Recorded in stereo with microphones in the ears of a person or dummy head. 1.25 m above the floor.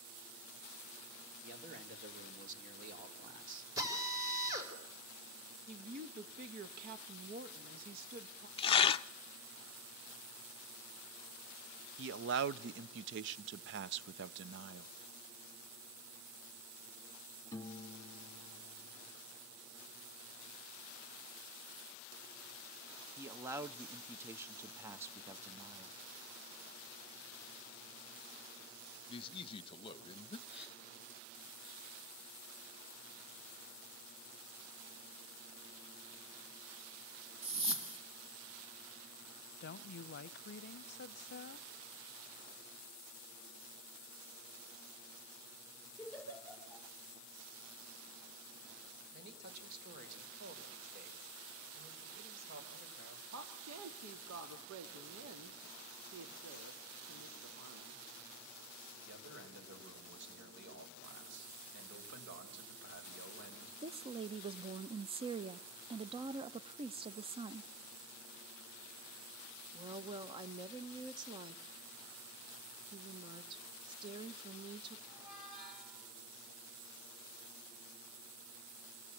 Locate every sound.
1.4 s a man speaking: 45° right (ahead or behind), 3 m
3.8 s a drill: 20° right (ahead or behind), 5.5 m
5.7 s a woman speaking: 50° right (ahead or behind), 1.7 m
8.6 s tearing paper: 30° left (ahead or behind), 0.5 m
12.0 s a man speaking: 55° right (ahead or behind), 0.5 m
17.5 s a piano: 15° left (ahead or behind), 2 m
23.2 s a man speaking: 15° right (ahead or behind), 0.6 m
29.1 s a man speaking: 30° left (ahead or behind), 1.1 m
30.5 s a gasp: 5° right (ahead or behind), 4.5 m
37.4 s a whoosh: 30° right (ahead or behind), 1.8 m
39.6 s a woman speaking: 55° left (ahead or behind), 0.7 m
46.0 s a giggle: 5° left (ahead or behind), 10 m
49.1 s a man speaking: 55° right (ahead or behind), 4 m
53.3 s a woman speaking: 80° right, 2.5 m
59.0 s a man speaking: 70° right (ahead or behind), 5 m
63.8 s a woman speaking: 25° right (ahead or behind), 0.8 m
69.7 s a woman speaking: 25° right (ahead or behind), 1.2 m
75.1 s a squeak: 5° right (ahead or behind), 3.5 m